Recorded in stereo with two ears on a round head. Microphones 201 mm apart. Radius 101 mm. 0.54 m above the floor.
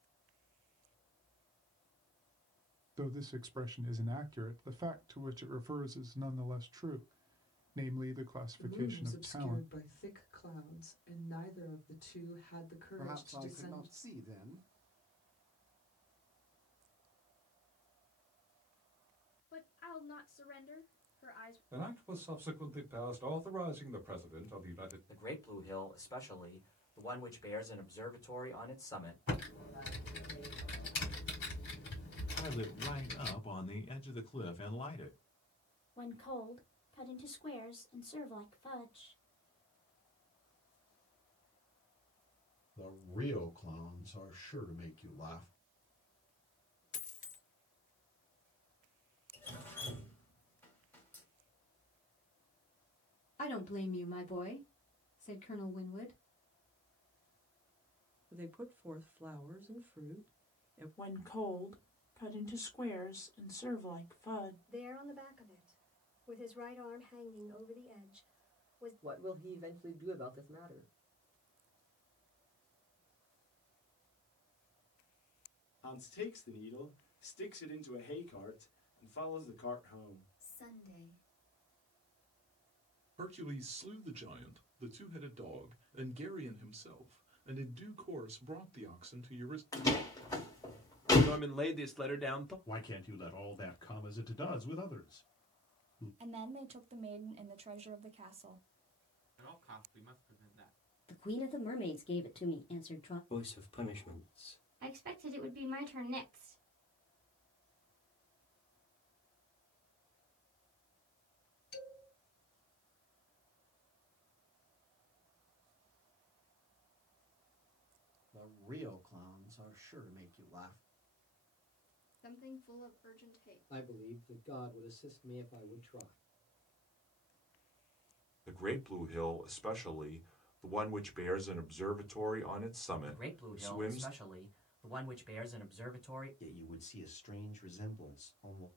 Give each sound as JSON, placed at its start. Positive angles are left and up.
{"t": 3.0, "sound": "a man speaking", "side_deg": -15, "distance_m": 0.6}
{"t": 8.6, "sound": "a woman speaking", "side_deg": 50, "distance_m": 1.8}
{"t": 13.0, "sound": "a man speaking", "side_deg": -15, "distance_m": 0.7}
{"t": 19.5, "sound": "a woman speaking", "side_deg": 40, "distance_m": 0.8}
{"t": 21.7, "sound": "a man speaking", "side_deg": -10, "distance_m": 1.3}
{"t": 25.1, "sound": "a man speaking", "side_deg": 15, "distance_m": 1.7}
{"t": 29.3, "sound": "typing on a keyboard", "side_deg": 55, "distance_m": 2.0}
{"t": 32.3, "sound": "a man speaking", "side_deg": 25, "distance_m": 0.9}
{"t": 36.0, "sound": "a woman speaking", "side_deg": 25, "distance_m": 1.6}
{"t": 42.8, "sound": "a man speaking", "side_deg": 15, "distance_m": 1.8}
{"t": 46.9, "sound": "a dropped coin", "side_deg": 35, "distance_m": 1.2}
{"t": 49.3, "sound": "dripping", "side_deg": 10, "distance_m": 1.5}
{"t": 53.4, "sound": "a woman speaking", "side_deg": 30, "distance_m": 1.3}
{"t": 58.3, "sound": "a woman speaking", "side_deg": -10, "distance_m": 0.8}
{"t": 61.0, "sound": "a woman speaking", "side_deg": 15, "distance_m": 1.2}
{"t": 64.7, "sound": "a woman speaking", "side_deg": -5, "distance_m": 1.9}
{"t": 69.0, "sound": "a man speaking", "side_deg": -15, "distance_m": 1.4}
{"t": 75.8, "sound": "a man speaking", "side_deg": 50, "distance_m": 1.6}
{"t": 80.4, "sound": "a woman speaking", "side_deg": 45, "distance_m": 1.9}
{"t": 83.2, "sound": "a man speaking", "side_deg": -30, "distance_m": 0.9}
{"t": 89.7, "sound": "a door slam", "side_deg": 15, "distance_m": 1.3}
{"t": 91.2, "sound": "a man speaking", "side_deg": 0, "distance_m": 1.0}
{"t": 92.7, "sound": "a man speaking", "side_deg": 20, "distance_m": 0.8}
{"t": 96.2, "sound": "a woman speaking", "side_deg": -30, "distance_m": 0.7}
{"t": 99.4, "sound": "a man speaking", "side_deg": -60, "distance_m": 1.4}
{"t": 101.1, "sound": "a woman speaking", "side_deg": 25, "distance_m": 0.7}
{"t": 103.3, "sound": "a man speaking", "side_deg": 25, "distance_m": 1.1}
{"t": 104.8, "sound": "a woman speaking", "side_deg": -45, "distance_m": 1.5}
{"t": 111.7, "sound": "a man speaking", "side_deg": 50, "distance_m": 2.0}
{"t": 118.3, "sound": "a man speaking", "side_deg": -15, "distance_m": 1.0}
{"t": 122.2, "sound": "a woman speaking", "side_deg": 40, "distance_m": 1.2}
{"t": 123.7, "sound": "a man speaking", "side_deg": 30, "distance_m": 1.5}
{"t": 128.5, "sound": "a man speaking", "side_deg": 0, "distance_m": 1.1}
{"t": 133.1, "sound": "a man speaking", "side_deg": 0, "distance_m": 1.9}
{"t": 136.4, "sound": "a man speaking", "side_deg": 35, "distance_m": 1.1}